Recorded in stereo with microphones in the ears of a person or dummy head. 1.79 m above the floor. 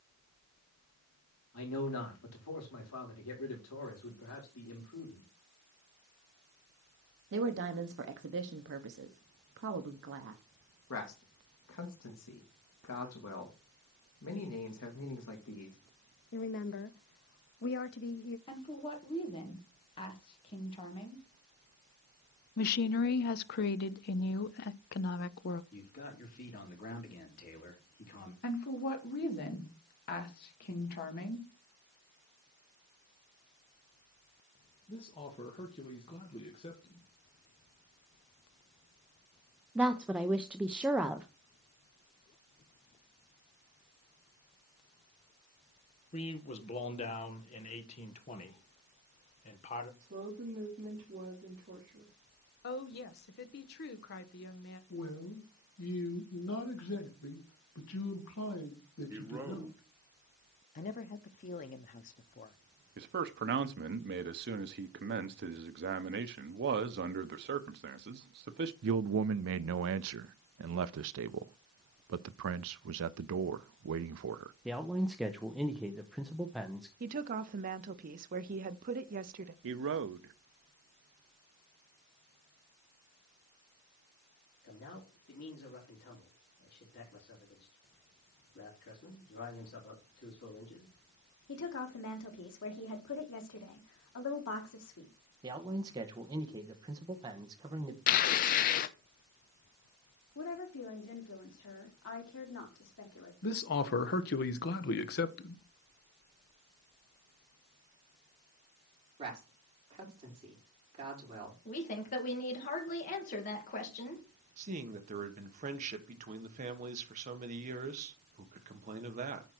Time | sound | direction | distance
1.5 | a man speaking | 75° left (ahead or behind) | 4.5 m
7.3 | a woman speaking | 65° right (ahead or behind) | 1.1 m
10.9 | a man speaking | 75° left (ahead or behind) | 2 m
16.3 | a woman speaking | 60° left (ahead or behind) | 0.8 m
18.5 | a woman speaking | 25° left (ahead or behind) | 2.5 m
22.6 | a woman speaking | 55° left (ahead or behind) | 0.7 m
25.7 | a man speaking | 45° left (ahead or behind) | 3 m
28.4 | a woman speaking | 50° left (ahead or behind) | 2.5 m
34.9 | a man speaking | 30° left (ahead or behind) | 1.5 m
39.8 | a woman speaking | 10° right (ahead or behind) | 0.6 m
46.1 | a man speaking | 35° left (ahead or behind) | 1.6 m
50.0 | a woman speaking | 50° right (ahead or behind) | 3 m
52.6 | a woman speaking | 55° left (ahead or behind) | 1.3 m
54.9 | a man speaking | 70° left (ahead or behind) | 3.5 m
59.1 | a man speaking | 15° right (ahead or behind) | 1.6 m
60.8 | a man speaking | 40° left (ahead or behind) | 0.9 m
63.0 | a man speaking | 50° right (ahead or behind) | 0.8 m
68.8 | a man speaking | 70° right (ahead or behind) | 0.5 m
74.7 | a man speaking | 5° right (ahead or behind) | 0.8 m
77.0 | a woman speaking | 45° right (ahead or behind) | 0.8 m
79.6 | a man speaking | 70° right (ahead or behind) | 0.7 m
84.6 | a man speaking | 55° left (ahead or behind) | 3.5 m
91.5 | a woman speaking | 65° left (ahead or behind) | 2 m
95.4 | a man speaking | 20° right (ahead or behind) | 1.6 m
98.1 | tearing paper | 45° left (ahead or behind) | 0.7 m
100.3 | a woman speaking | 70° left (ahead or behind) | 3 m
103.4 | a man speaking | 55° left (ahead or behind) | 1.1 m
109.2 | a man speaking | 35° right (ahead or behind) | 5 m
111.7 | a woman speaking | 40° left (ahead or behind) | 2.5 m
114.6 | a man speaking | 40° right (ahead or behind) | 1.5 m